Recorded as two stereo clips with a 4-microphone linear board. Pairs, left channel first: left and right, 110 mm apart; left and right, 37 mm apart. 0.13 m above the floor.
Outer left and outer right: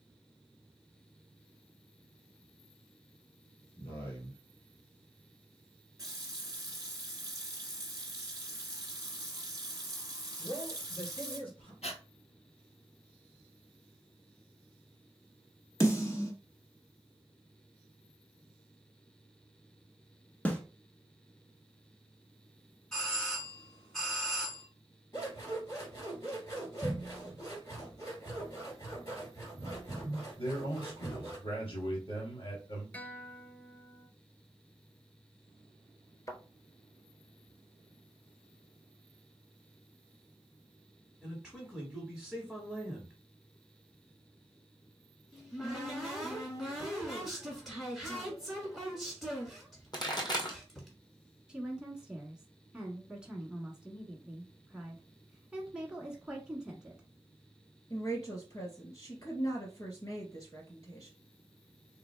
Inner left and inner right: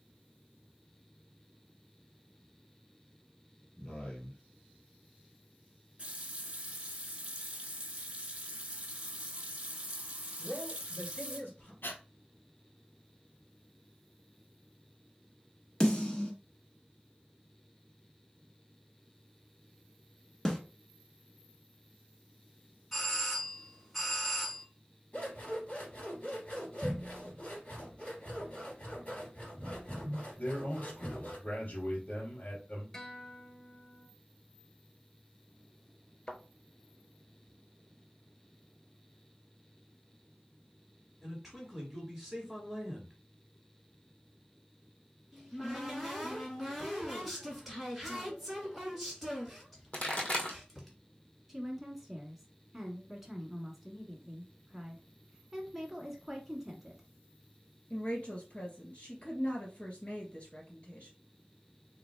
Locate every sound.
3.8 s a man speaking: 35° left (ahead or behind), 2 m
6.0 s a running tap: 35° right (ahead or behind), 1.0 m
10.4 s a man speaking: 55° left (ahead or behind), 2.5 m
11.8 s breathing: 75° left (ahead or behind), 0.6 m
15.8 s a snare drum: 25° left (ahead or behind), 1.1 m
20.4 s a snare drum: 15° left (ahead or behind), 0.8 m
22.9 s a doorbell: 5° left (ahead or behind), 2 m
25.1 s scissors: 35° left (ahead or behind), 2.5 m
30.4 s a man speaking: 45° left (ahead or behind), 2 m
32.9 s a guitar: 15° left (ahead or behind), 0.7 m
36.3 s a thud: 30° left (ahead or behind), 0.8 m
41.2 s a man speaking: centre (ahead or behind), 1.5 m
45.3 s a cupboard door: centre (ahead or behind), 1.6 m
49.9 s a pop: 40° left (ahead or behind), 1.3 m
51.5 s a woman speaking: 5° right (ahead or behind), 1.1 m
57.9 s a woman speaking: 35° left (ahead or behind), 2.5 m